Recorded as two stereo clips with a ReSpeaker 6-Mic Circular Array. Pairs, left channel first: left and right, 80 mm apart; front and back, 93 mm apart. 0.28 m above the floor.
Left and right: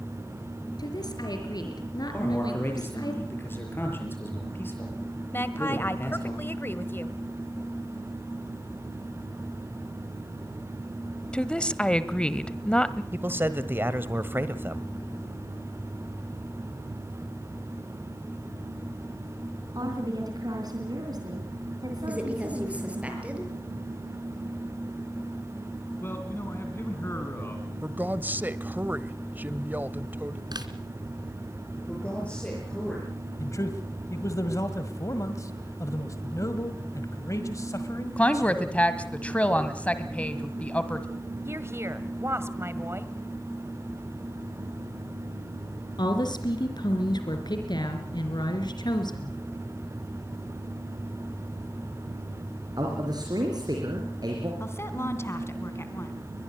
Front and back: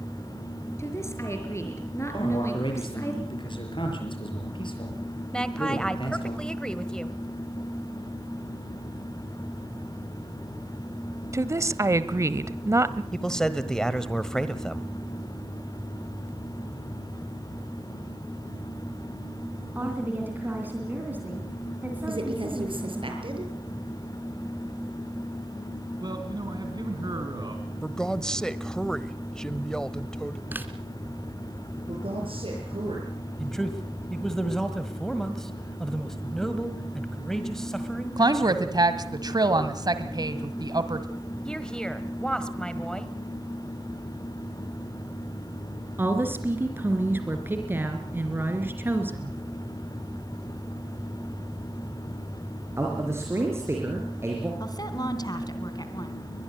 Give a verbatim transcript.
To this I agreed, not or knowing precisely. Because her conscience was more peaceful. Magpie, I perfectly agree with you. To this I agreed, not... People said that the Adders were afraid of them. Arthur began to cry so nervously. Is it because he was suspected? Well, you know, I have given her, uh... For God's sake, hurry, Jim yelled in totem. For God's sake, hurry. In truth, it was the result of four months of the most noble and courageous suffering. Klainsworth attacks the trill on the second page with the upper... Hear, hear. Wasp, my boy. All the speedy ponies were picked out and riders chosen. Out of the screen speaker, April... I'll set Lon Taft at work at one.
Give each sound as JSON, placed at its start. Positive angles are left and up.
{"t": 0.8, "sound": "a woman speaking", "azimuth_deg": 60, "distance_m": 4.0}
{"t": 2.1, "sound": "a man speaking", "azimuth_deg": 30, "distance_m": 6.5}
{"t": 5.3, "sound": "a woman speaking", "azimuth_deg": 70, "distance_m": 1.4}
{"t": 11.3, "sound": "a woman speaking", "azimuth_deg": 160, "distance_m": 1.0}
{"t": 13.1, "sound": "a man speaking", "azimuth_deg": -80, "distance_m": 1.6}
{"t": 19.8, "sound": "a woman speaking", "azimuth_deg": -115, "distance_m": 3.0}
{"t": 22.1, "sound": "a woman speaking", "azimuth_deg": -160, "distance_m": 6.5}
{"t": 26.0, "sound": "a man speaking", "azimuth_deg": 145, "distance_m": 2.5}
{"t": 27.8, "sound": "a woman speaking", "azimuth_deg": -75, "distance_m": 0.9}
{"t": 30.5, "sound": "a man speaking", "azimuth_deg": -115, "distance_m": 2.5}
{"t": 31.9, "sound": "a woman speaking", "azimuth_deg": 165, "distance_m": 6.5}
{"t": 33.4, "sound": "a man speaking", "azimuth_deg": 85, "distance_m": 1.8}
{"t": 38.2, "sound": "a woman speaking", "azimuth_deg": 160, "distance_m": 1.5}
{"t": 41.5, "sound": "a woman speaking", "azimuth_deg": -75, "distance_m": 1.6}
{"t": 46.0, "sound": "a woman speaking", "azimuth_deg": 115, "distance_m": 3.0}
{"t": 52.8, "sound": "a man speaking", "azimuth_deg": -120, "distance_m": 4.0}
{"t": 54.6, "sound": "a woman speaking", "azimuth_deg": 35, "distance_m": 3.0}